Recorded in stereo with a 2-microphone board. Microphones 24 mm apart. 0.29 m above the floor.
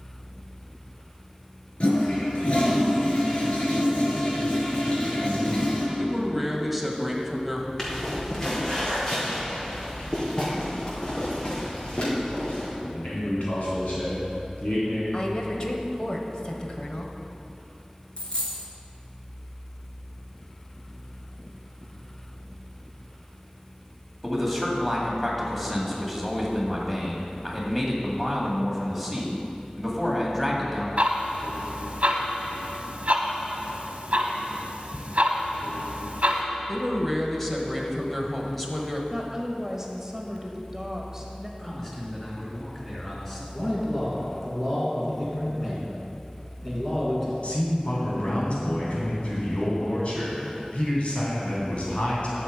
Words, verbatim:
They were rarely separated from their An angry toss of his head. I never drink port, said the colonel. But with a certain lack of practical sense, which has always been my bane, I had made it a mile or more from the sea, and before I had dragged it down. They were rarely separated from their homes when they're not otherwise in summer to the dogs. I promised him that I would walk there on the sun. Right law, the law of ignorant men. They loathed. Seeing Farmer Brown's boy coming through the old orchard, Peter decided that it was high time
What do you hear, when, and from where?
1.8 s a toilet flushing: 50° left (ahead or behind), 3 m
6.0 s a man speaking: centre (ahead or behind), 1.2 m
7.8 s footsteps: 15° left (ahead or behind), 3.5 m; by 12.7 s 40° left (ahead or behind), 5.5 m
12.8 s a man speaking: 60° left (ahead or behind), 3 m
15.1 s a woman speaking: 30° left (ahead or behind), 1.1 m
18.2 s a dropped coin: 45° left (ahead or behind), 2 m
24.2 s a man speaking: 5° left (ahead or behind), 2 m
31.0 s ticking: 55° right (ahead or behind), 1.1 m
36.7 s a man speaking: 5° left (ahead or behind), 1.1 m
39.1 s a woman speaking: 20° right (ahead or behind), 1.2 m
41.6 s a man speaking: 20° left (ahead or behind), 3 m
43.5 s a man speaking: 5° left (ahead or behind), 3 m
47.4 s a man speaking: 50° left (ahead or behind), 3 m